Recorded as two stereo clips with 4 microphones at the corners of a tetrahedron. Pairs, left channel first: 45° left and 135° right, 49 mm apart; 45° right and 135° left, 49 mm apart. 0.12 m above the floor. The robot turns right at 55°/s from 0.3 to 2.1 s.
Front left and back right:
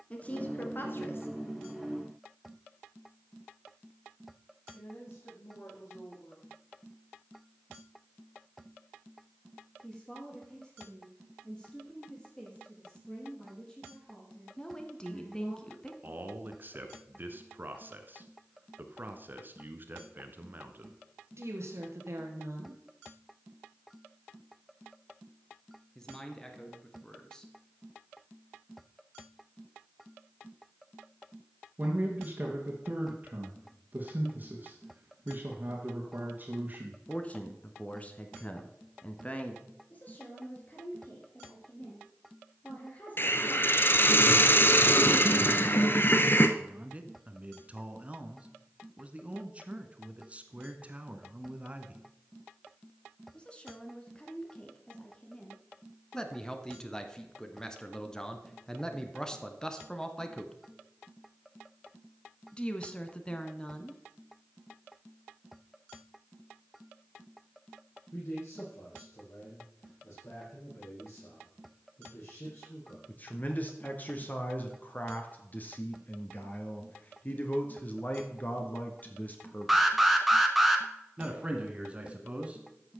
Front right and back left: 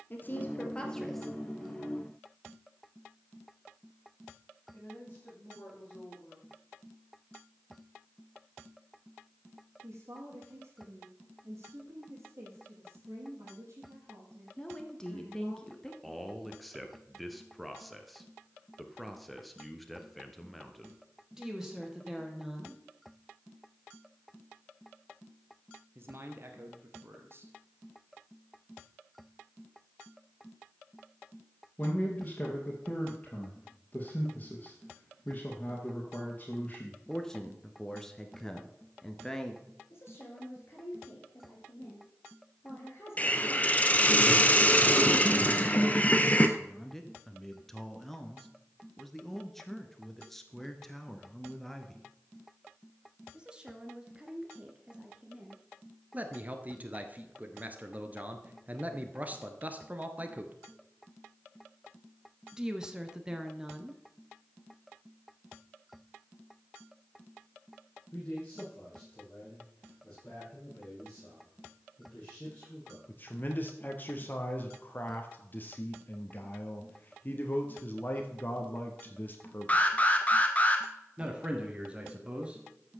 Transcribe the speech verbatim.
It seems preposterous. In an instant more, it was over. He swallowed it hastily, and stooping his face to the spring by which he had halted. No, indeed, thank you. Thank you. All except this process. The process used at Phantom Mountain. Do you assert that there are none? His mind echoed with words. When we have discovered the third term, the synthesis, we shall have the required solution. Fortune, of course, had come, and fame. Missus Sherwin was cutting the cake as I came in, while her husband... Beyond it, amid tall elms, was the old church with its square tower hung with ivy. Missus Sherwin was cutting the cake as I came in. Let me help thee to thy feet, good Master Little John, and let me brush the dust from off thy coat. Do you assert that there are none? Three days sufficed to land us back in the bay we saw, with the ships we got. With tremendous exercise of craft, deceit, and guile, he devotes his life godlike to this purpose. Not a friend of yours, I suppose?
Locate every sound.
0.1 s a woman speaking: 5° right, 2 m; by 1.3 s 45° left, 2 m
4.7 s a woman speaking: 15° left, 7 m
9.8 s a woman speaking: 125° left, 3.5 m
14.6 s a woman speaking: 5° left, 1.2 m
16.0 s a man speaking: 130° right, 1.4 m
21.3 s a woman speaking: 145° right, 2.5 m
25.9 s a man speaking: 120° left, 1.9 m
31.8 s a man speaking: 95° right, 2 m
37.1 s a man speaking: 25° left, 1.3 m
39.9 s a woman speaking: 10° right, 7 m
43.2 s a hiss: 15° left, 1.0 m
46.6 s a man speaking: 120° right, 1.3 m
53.3 s a woman speaking: 85° left, 1.8 m
56.1 s a man speaking: 110° left, 1.3 m
62.5 s a woman speaking: 80° left, 1.2 m
68.1 s a man speaking: 20° left, 7.5 m
73.1 s a man speaking: straight ahead, 1.9 m
79.7 s an alarm: 50° right, 1.6 m
81.2 s a man speaking: 175° right, 1.8 m